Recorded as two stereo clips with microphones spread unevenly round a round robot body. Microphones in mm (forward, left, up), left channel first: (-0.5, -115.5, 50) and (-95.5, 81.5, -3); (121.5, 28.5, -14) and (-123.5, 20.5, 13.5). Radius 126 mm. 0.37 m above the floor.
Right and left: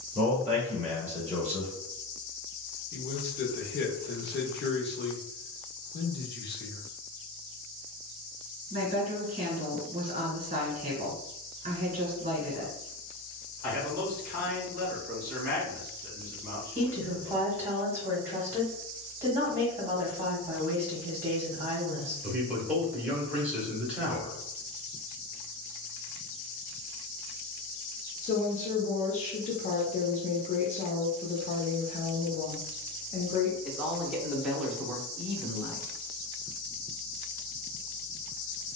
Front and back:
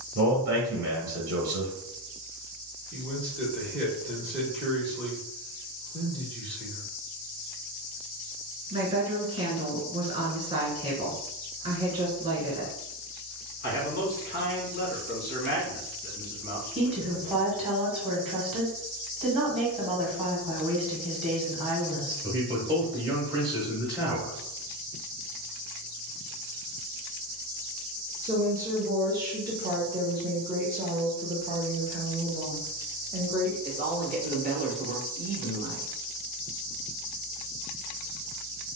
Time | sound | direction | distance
0.1 | a man speaking | 170° left | 1.0 m
2.9 | a man speaking | 70° right | 0.9 m
8.7 | a woman speaking | 120° left | 1.5 m
13.6 | a man speaking | 15° right | 1.6 m
16.8 | a woman speaking | 130° left | 1.5 m
22.2 | a man speaking | 120° left | 1.1 m
28.2 | a woman speaking | 105° right | 0.8 m
33.6 | a man speaking | 165° left | 0.8 m